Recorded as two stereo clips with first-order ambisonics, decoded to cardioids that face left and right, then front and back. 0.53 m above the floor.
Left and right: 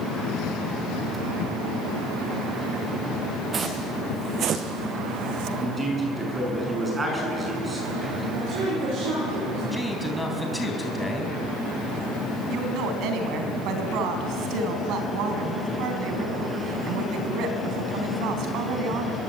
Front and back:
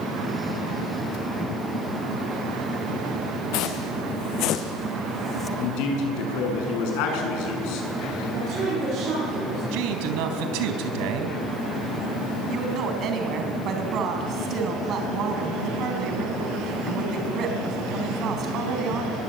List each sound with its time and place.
3.5 s footsteps: 25° right, 2 m; by 5.5 s 70° right, 1.4 m
5.6 s a man speaking: 15° right, 6 m
8.3 s a woman speaking: 120° right, 9 m
9.7 s a man speaking: 175° left, 3.5 m
12.5 s a woman speaking: 125° right, 3.5 m